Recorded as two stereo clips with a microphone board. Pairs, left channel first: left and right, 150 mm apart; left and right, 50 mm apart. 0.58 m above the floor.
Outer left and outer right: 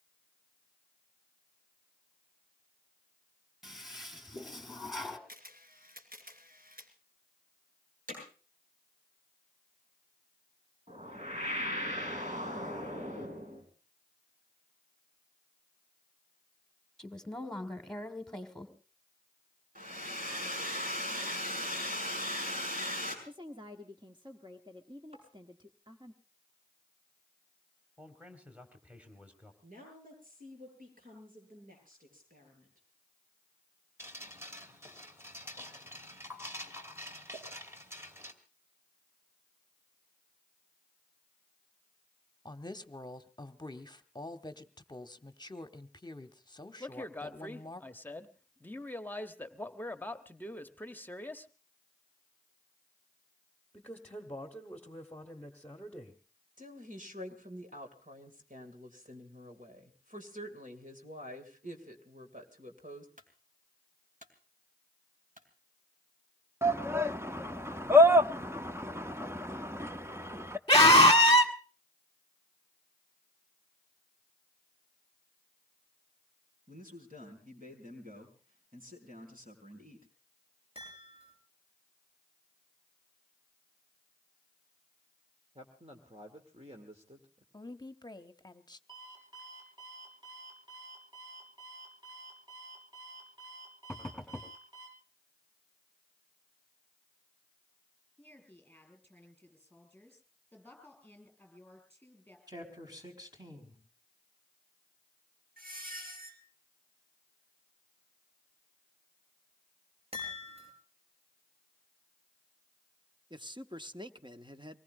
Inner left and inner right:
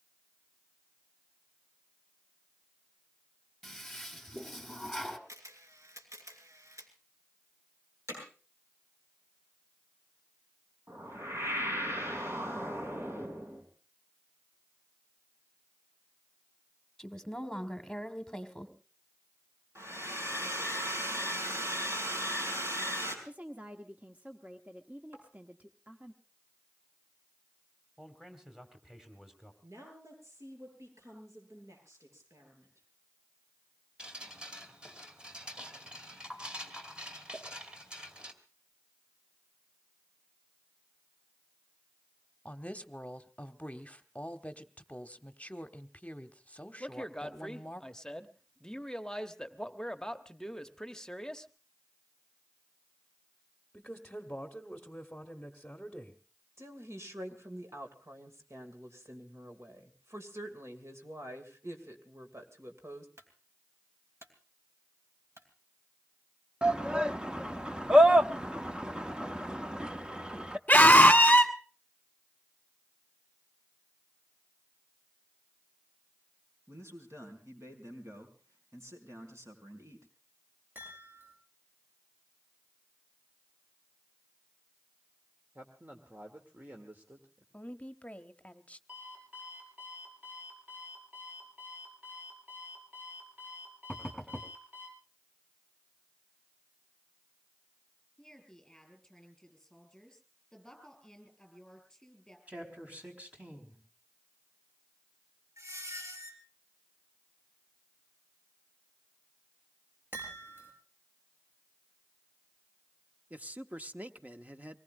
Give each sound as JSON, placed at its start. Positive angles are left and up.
{"t": 3.6, "sound": "a toilet flushing", "side_deg": 0, "distance_m": 2.0}
{"t": 5.3, "sound": "a camera shutter", "side_deg": -80, "distance_m": 2.5}
{"t": 8.1, "sound": "hammering", "side_deg": -65, "distance_m": 9.5}
{"t": 10.9, "sound": "a whoosh", "side_deg": -55, "distance_m": 4.0}
{"t": 17.0, "sound": "a woman speaking", "side_deg": 5, "distance_m": 2.0}
{"t": 19.8, "sound": "a hair dryer", "side_deg": -70, "distance_m": 5.5}
{"t": 23.2, "sound": "a woman speaking", "side_deg": -30, "distance_m": 1.2}
{"t": 25.1, "sound": "tapping", "side_deg": -45, "distance_m": 6.5}
{"t": 28.0, "sound": "a man speaking", "side_deg": -10, "distance_m": 2.5}
{"t": 29.6, "sound": "a woman speaking", "side_deg": -70, "distance_m": 9.5}
{"t": 34.0, "sound": "dripping", "side_deg": -15, "distance_m": 2.0}
{"t": 37.3, "sound": "a pop", "side_deg": -75, "distance_m": 6.0}
{"t": 42.5, "sound": "a woman speaking", "side_deg": 30, "distance_m": 1.1}
{"t": 46.8, "sound": "a man speaking", "side_deg": 10, "distance_m": 1.1}
{"t": 53.7, "sound": "a man speaking", "side_deg": 10, "distance_m": 1.5}
{"t": 56.6, "sound": "a woman speaking", "side_deg": -65, "distance_m": 3.0}
{"t": 63.2, "sound": "a clunk", "side_deg": -65, "distance_m": 3.0}
{"t": 66.6, "sound": "a shout", "side_deg": -15, "distance_m": 0.6}
{"t": 70.7, "sound": "a scream", "side_deg": 30, "distance_m": 1.3}
{"t": 76.7, "sound": "a man speaking", "side_deg": -70, "distance_m": 5.0}
{"t": 80.8, "sound": "a chime", "side_deg": -40, "distance_m": 8.5}
{"t": 85.5, "sound": "a man speaking", "side_deg": -45, "distance_m": 1.9}
{"t": 87.5, "sound": "a woman speaking", "side_deg": 30, "distance_m": 1.0}
{"t": 88.9, "sound": "an alarm clock", "side_deg": -30, "distance_m": 5.0}
{"t": 93.9, "sound": "knocking", "side_deg": 0, "distance_m": 2.5}
{"t": 98.2, "sound": "a woman speaking", "side_deg": 10, "distance_m": 5.5}
{"t": 102.5, "sound": "a man speaking", "side_deg": -25, "distance_m": 4.5}
{"t": 105.6, "sound": "a squeak", "side_deg": -75, "distance_m": 3.5}
{"t": 110.1, "sound": "a chime", "side_deg": -40, "distance_m": 5.5}
{"t": 113.3, "sound": "a man speaking", "side_deg": -30, "distance_m": 0.8}